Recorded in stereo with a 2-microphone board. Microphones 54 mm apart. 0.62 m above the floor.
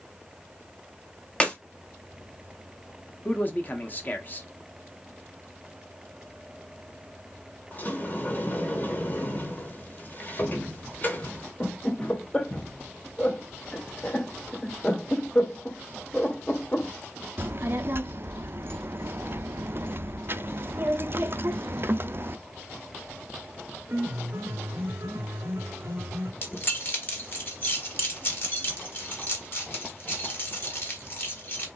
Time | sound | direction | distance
1.4 | a clap | 20° left (ahead or behind) | 0.9 m
3.2 | a man speaking | 35° left (ahead or behind) | 0.9 m
7.7 | a sliding door | 35° left (ahead or behind) | 1.2 m
11.6 | laughter | 25° left (ahead or behind) | 0.6 m
17.4 | a child speaking | 45° right (ahead or behind) | 0.5 m
23.9 | a piano | 45° right (ahead or behind) | 1.1 m
26.4 | keys jangling | 40° left (ahead or behind) | 1.5 m